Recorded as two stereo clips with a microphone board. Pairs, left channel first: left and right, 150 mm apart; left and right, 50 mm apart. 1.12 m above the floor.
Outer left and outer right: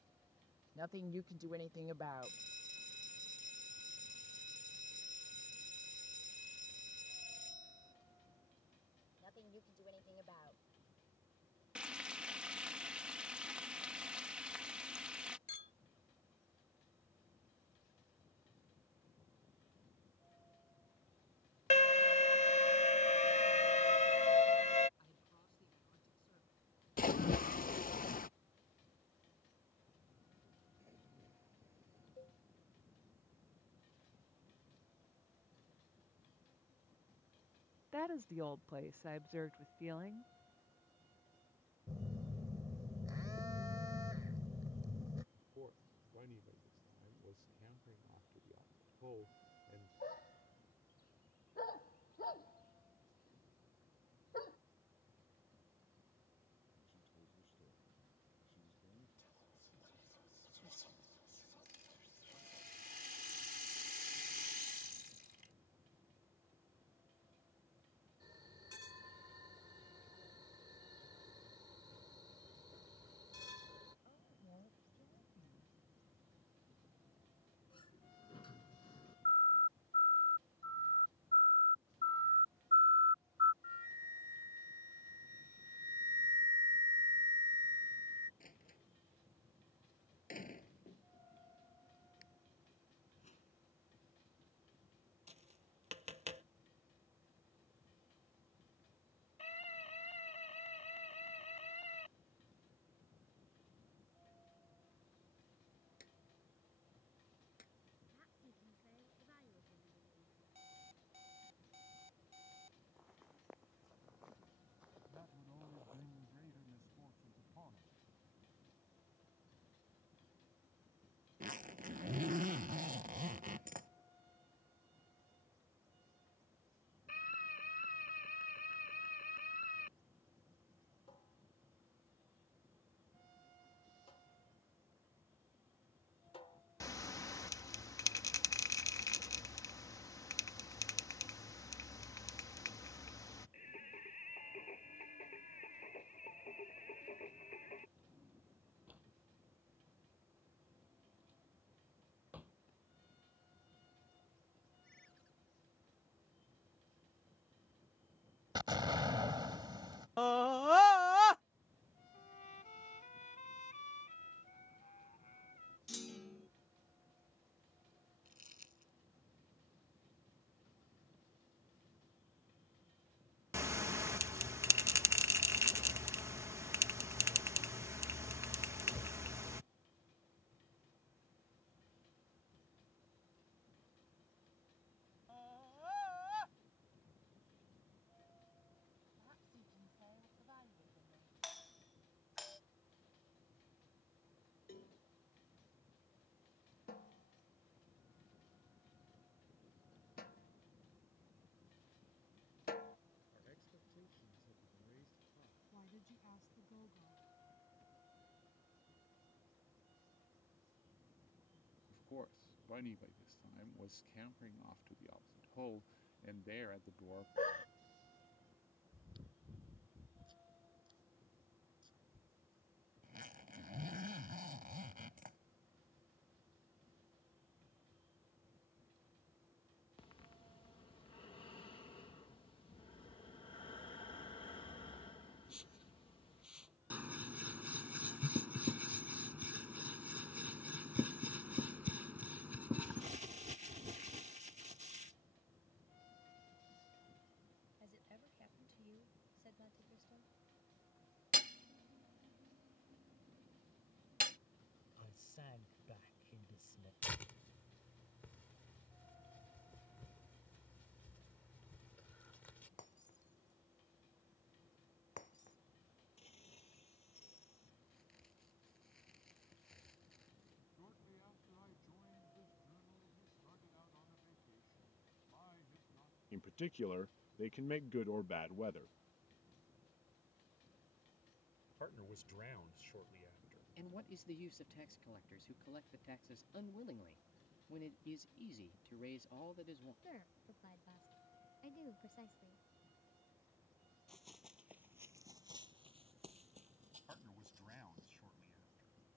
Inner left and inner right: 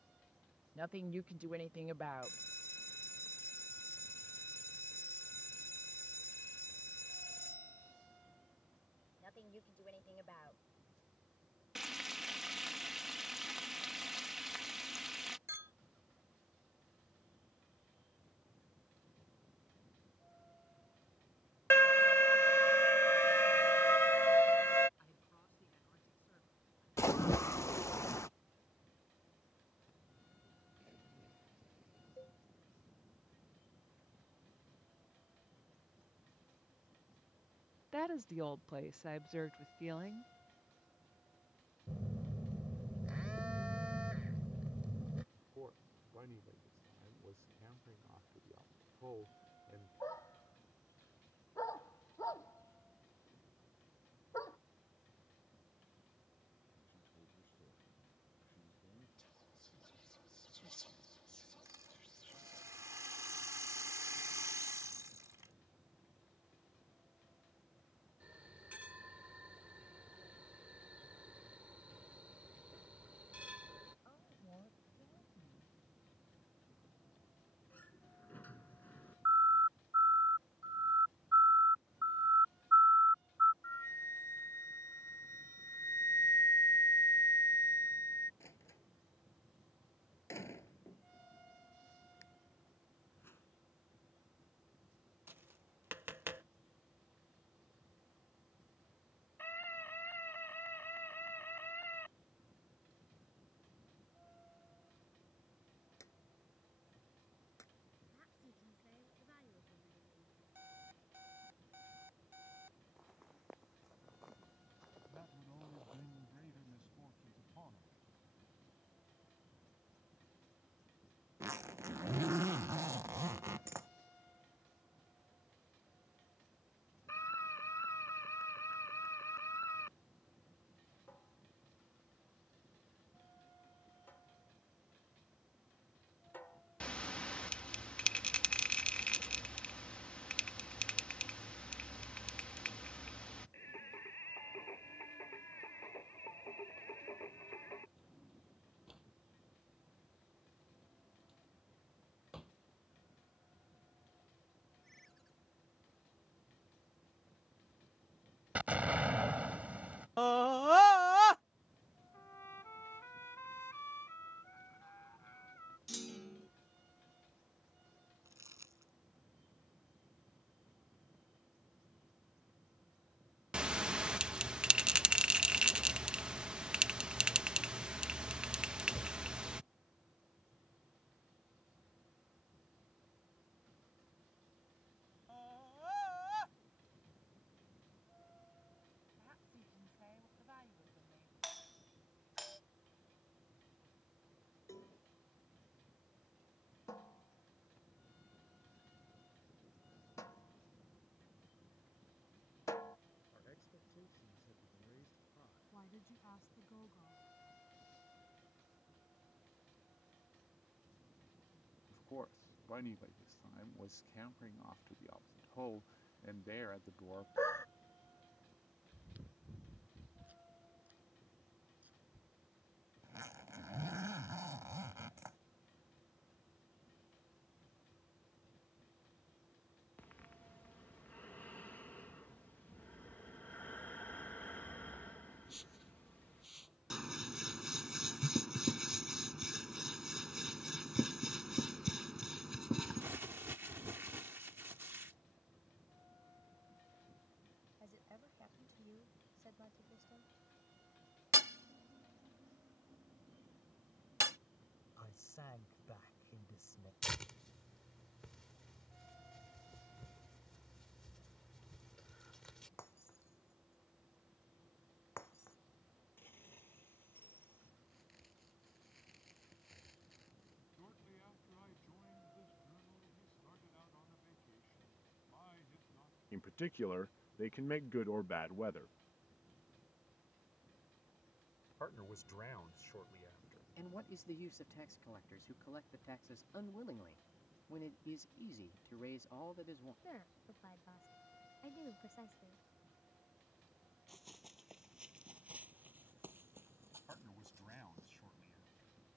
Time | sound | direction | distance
0.8 | a woman speaking | 25° right (ahead or behind) | ?
2.2 | a bell | 60° left (ahead or behind) | ?
9.2 | a woman speaking | 30° left (ahead or behind) | ?
11.8 | frying | 5° right (ahead or behind) | ?
15.5 | a clink | 65° right (ahead or behind) | ?
21.7 | an alarm | 50° left (ahead or behind) | ?
25.0 | a man speaking | 35° left (ahead or behind) | ?
27.0 | a splash | 70° left (ahead or behind) | ?
30.8 | a splash | 15° right (ahead or behind) | ?
32.2 | a cowbell | 70° left (ahead or behind) | ?
37.9 | a woman speaking | 15° right (ahead or behind) | ?
41.9 | a phone buzzing | 25° right (ahead or behind) | ?
45.3 | a man speaking | 80° right | ?
50.0 | a dog barking | 75° left (ahead or behind) | ?
56.8 | a man speaking | 40° left (ahead or behind) | ?
59.2 | whispering | 15° left (ahead or behind) | ?
61.6 | a rattle | 80° right | ?
68.2 | a bell | 25° right (ahead or behind) | ?
74.0 | a woman speaking | 70° left (ahead or behind) | ?
77.7 | a sliding door | 35° left (ahead or behind) | ?
79.2 | a siren | 85° right | ?
83.6 | a flute | 75° left (ahead or behind) | ?
88.4 | a door slam | 65° left (ahead or behind) | ?
93.2 | a whoosh | 50° left (ahead or behind) | ?
95.3 | tapping | 45° right (ahead or behind) | ?
99.4 | a scream | 45° left (ahead or behind) | ?
106.0 | a drawer | 80° left | ?
108.1 | a woman speaking | 10° right (ahead or behind) | ?
110.5 | an alarm clock | 45° right (ahead or behind) | ?
113.0 | footsteps | centre (ahead or behind) | ?
115.1 | a man speaking | 20° right (ahead or behind) | ?
121.4 | a zipper | 65° right (ahead or behind) | ?
127.1 | a scream | 70° left (ahead or behind) | ?
131.1 | a cupboard door | 40° left (ahead or behind) | ?
136.8 | a bell | 20° left (ahead or behind) | ?
143.5 | singing | 55° left (ahead or behind) | ?
148.0 | a drawer | 10° right (ahead or behind) | ?
154.8 | a ringtone | 5° left (ahead or behind) | ?
158.6 | an explosion | 30° right (ahead or behind) | ?
160.2 | a scream | 5° right (ahead or behind) | ?
162.1 | a trumpet | 50° left (ahead or behind) | ?
165.9 | a clunk | centre (ahead or behind) | ?
168.2 | crumpling | 70° right (ahead or behind) | ?
173.5 | a bell | 20° right (ahead or behind) | ?
178.9 | a cupboard door | 5° right (ahead or behind) | ?
185.3 | a scream | 5° right (ahead or behind) | ?
189.2 | a woman speaking | 30° right (ahead or behind) | ?
191.4 | a doorbell | centre (ahead or behind) | ?
194.7 | a cowbell | 75° left (ahead or behind) | ?
196.9 | a cupboard door | 85° left | ?
203.3 | a man speaking | 75° left (ahead or behind) | ?
205.7 | a woman speaking | 55° left (ahead or behind) | ?
211.9 | a man speaking | 80° left | ?
217.4 | a dog barking | 60° left (ahead or behind) | ?
218.9 | chewing | 35° right (ahead or behind) | ?
223.0 | a zipper | 70° right (ahead or behind) | ?
230.0 | breathing | 35° left (ahead or behind) | ?
235.4 | a whoosh | 5° right (ahead or behind) | ?
236.9 | scissors | 10° right (ahead or behind) | ?
242.8 | crumpling | 50° right (ahead or behind) | ?
247.8 | a woman speaking | 80° right | ?
251.3 | hammering | 70° right (ahead or behind) | ?
255.0 | a man speaking | 70° left (ahead or behind) | ?
257.0 | tearing paper | 10° left (ahead or behind) | ?
262.8 | breaking glass | 55° left (ahead or behind) | ?
266.2 | dishes clattering | 45° left (ahead or behind) | ?
267.8 | a crack | 5° left (ahead or behind) | ?
270.8 | a man speaking | 25° left (ahead or behind) | ?
276.3 | a man speaking | 50° left (ahead or behind) | ?
281.8 | a man speaking | 80° left | ?
283.8 | a man speaking | 75° left (ahead or behind) | ?
290.0 | a woman speaking | 65° left (ahead or behind) | ?
294.1 | running footsteps | 5° left (ahead or behind) | ?
297.1 | a man speaking | 5° right (ahead or behind) | ?